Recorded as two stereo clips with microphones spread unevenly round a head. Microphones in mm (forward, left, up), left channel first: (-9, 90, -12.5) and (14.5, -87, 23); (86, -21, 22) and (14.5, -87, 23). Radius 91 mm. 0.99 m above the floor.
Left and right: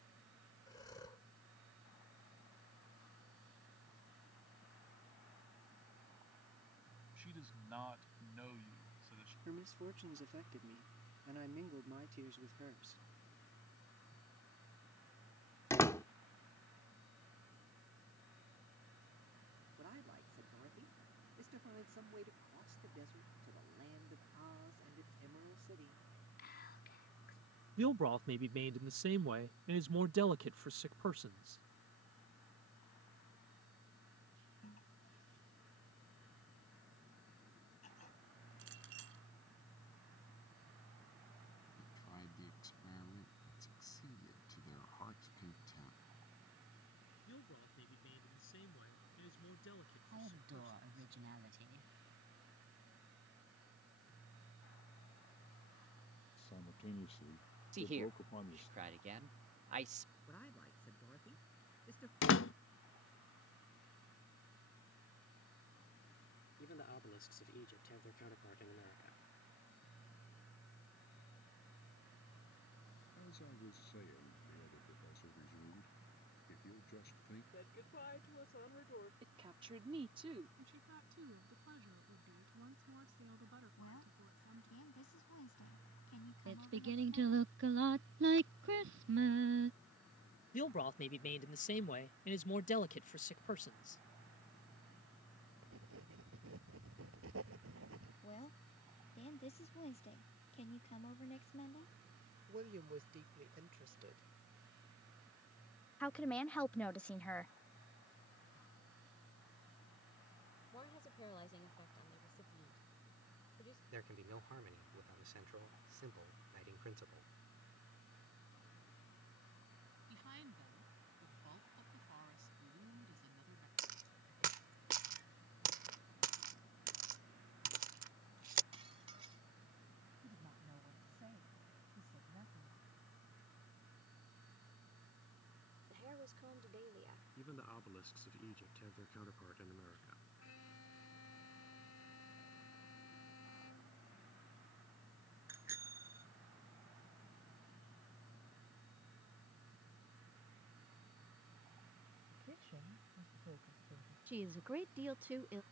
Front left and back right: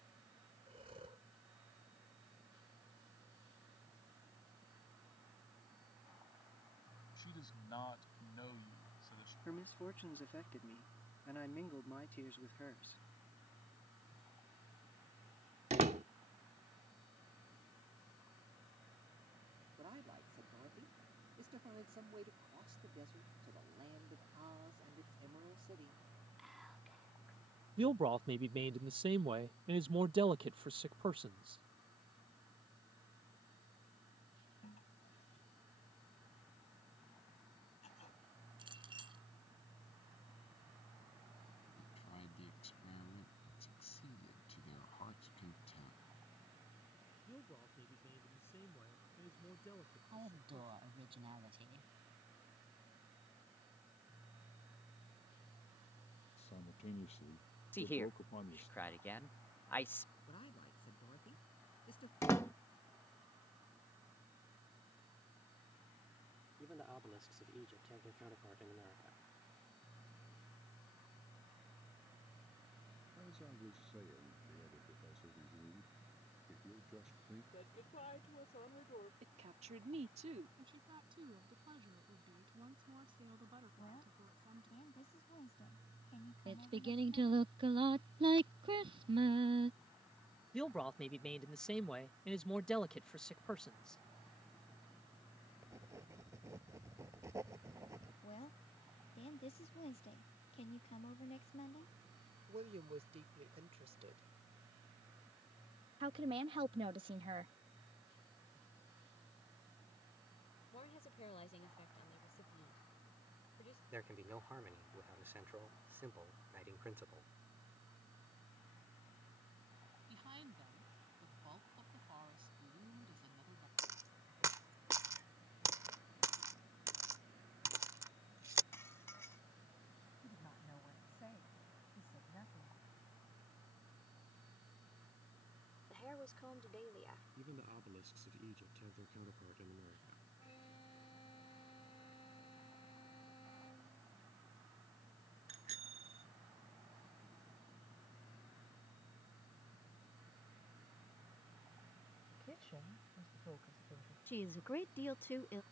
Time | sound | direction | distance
0.7 | breathing | 170° left | ?
7.2 | a man speaking | straight ahead | ?
9.4 | a man speaking | 30° right | ?
15.7 | a door slam | 175° left | ?
19.8 | a man speaking | 110° right | ?
26.4 | whispering | 135° left | ?
27.8 | a man speaking | 105° right | ?
34.6 | a toilet flushing | 45° left | ?
38.6 | a clink | 105° right | ?
41.8 | a man speaking | 25° left | ?
47.3 | a man speaking | 120° left | ?
50.1 | a woman speaking | 110° right | ?
56.4 | a man speaking | 40° left | ?
57.7 | a man speaking | 30° right | ?
60.3 | a man speaking | 15° left | ?
62.2 | a door slam | 115° left | ?
66.6 | a man speaking | 135° left | ?
73.2 | a man speaking | 135° left | ?
77.5 | a woman speaking | 60° left | ?
79.2 | a woman speaking | 150° right | ?
80.6 | a woman speaking | 105° right | ?
83.8 | a woman speaking | 95° left | ?
86.5 | singing | 100° right | ?
90.5 | a man speaking | 125° left | ?
95.6 | writing | 80° right | ?
98.2 | a woman speaking | 45° left | ?
102.5 | a woman speaking | 130° right | ?
106.0 | a woman speaking | 175° left | ?
110.7 | a woman speaking | 30° left | ?
113.9 | a man speaking | 70° right | ?
120.1 | a woman speaking | 105° right | ?
123.8 | a dropped coin | 85° right | ?
128.7 | dishes clattering | 25° right | ?
130.2 | a woman speaking | 25° right | ?
135.9 | a woman speaking | 40° right | ?
137.4 | a man speaking | straight behind | ?
140.4 | a violin | 105° left | ?
145.5 | a bicycle bell | 160° right | ?
152.3 | a woman speaking | 40° right | ?
154.3 | a woman speaking | 15° left | ?